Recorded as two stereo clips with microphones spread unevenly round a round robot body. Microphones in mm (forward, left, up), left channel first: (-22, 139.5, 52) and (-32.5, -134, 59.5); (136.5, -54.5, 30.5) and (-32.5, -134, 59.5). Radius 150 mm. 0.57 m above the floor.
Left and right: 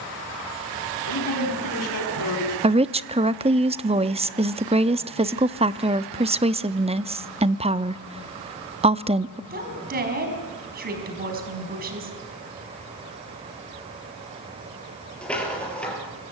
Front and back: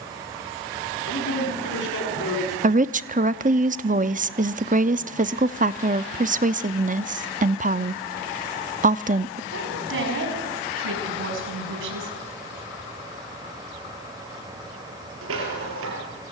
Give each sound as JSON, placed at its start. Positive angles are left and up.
{"t": 1.1, "sound": "a man speaking", "azimuth_deg": 60, "distance_m": 6.0}
{"t": 2.6, "sound": "a woman speaking", "azimuth_deg": -145, "distance_m": 0.6}
{"t": 9.5, "sound": "a woman speaking", "azimuth_deg": -150, "distance_m": 5.0}
{"t": 15.2, "sound": "a rattle", "azimuth_deg": 175, "distance_m": 5.0}